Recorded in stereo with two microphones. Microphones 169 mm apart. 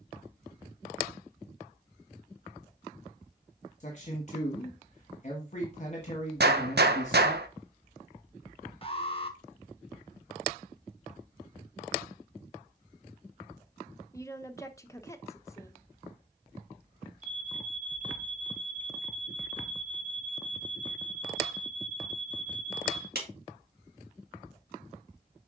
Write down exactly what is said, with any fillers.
Section two. Every planetary planet is set. You don't object to coquettes, it seems.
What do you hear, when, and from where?
3.8 s a man speaking: 45° left (ahead or behind), 1.3 m
6.4 s a gunshot: 85° right, 0.7 m
8.8 s an alarm: 35° left (ahead or behind), 1.1 m
14.1 s a woman speaking: 20° left (ahead or behind), 0.9 m
17.2 s an alarm: 50° right (ahead or behind), 1.8 m
23.1 s a clap: 80° right, 1.8 m